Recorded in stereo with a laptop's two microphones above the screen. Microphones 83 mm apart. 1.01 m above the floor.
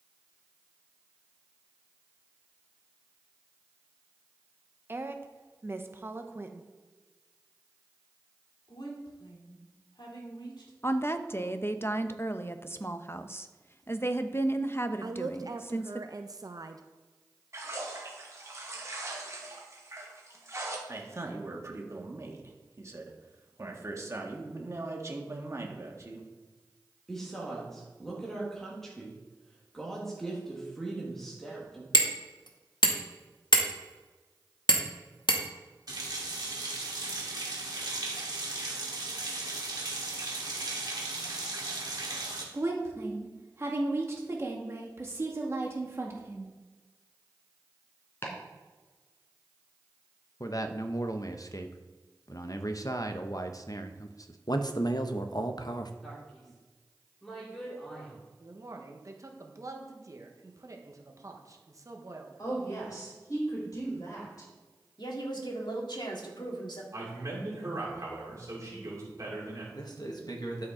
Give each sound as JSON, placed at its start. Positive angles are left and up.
{"t": 4.9, "sound": "a woman speaking", "side_deg": -30, "distance_m": 0.6}
{"t": 8.7, "sound": "a woman speaking", "side_deg": 75, "distance_m": 2.5}
{"t": 10.8, "sound": "a woman speaking", "side_deg": 30, "distance_m": 0.7}
{"t": 15.0, "sound": "a woman speaking", "side_deg": -50, "distance_m": 0.5}
{"t": 17.5, "sound": "a splash", "side_deg": -40, "distance_m": 1.1}
{"t": 20.9, "sound": "a man speaking", "side_deg": -40, "distance_m": 1.7}
{"t": 27.1, "sound": "a woman speaking", "side_deg": 5, "distance_m": 1.3}
{"t": 31.9, "sound": "hammering", "side_deg": 75, "distance_m": 1.0}
{"t": 35.9, "sound": "a running tap", "side_deg": -60, "distance_m": 1.5}
{"t": 42.5, "sound": "a woman speaking", "side_deg": -35, "distance_m": 2.0}
{"t": 48.2, "sound": "chopping", "side_deg": 30, "distance_m": 2.5}
{"t": 50.4, "sound": "a man speaking", "side_deg": 50, "distance_m": 0.6}
{"t": 54.5, "sound": "a man speaking", "side_deg": 60, "distance_m": 0.7}
{"t": 56.0, "sound": "a man speaking", "side_deg": 5, "distance_m": 3.5}
{"t": 58.4, "sound": "a man speaking", "side_deg": -45, "distance_m": 0.9}
{"t": 62.4, "sound": "a woman speaking", "side_deg": 45, "distance_m": 4.5}
{"t": 65.0, "sound": "a woman speaking", "side_deg": 70, "distance_m": 1.8}
{"t": 66.9, "sound": "a man speaking", "side_deg": -45, "distance_m": 2.5}
{"t": 69.8, "sound": "a man speaking", "side_deg": 60, "distance_m": 1.6}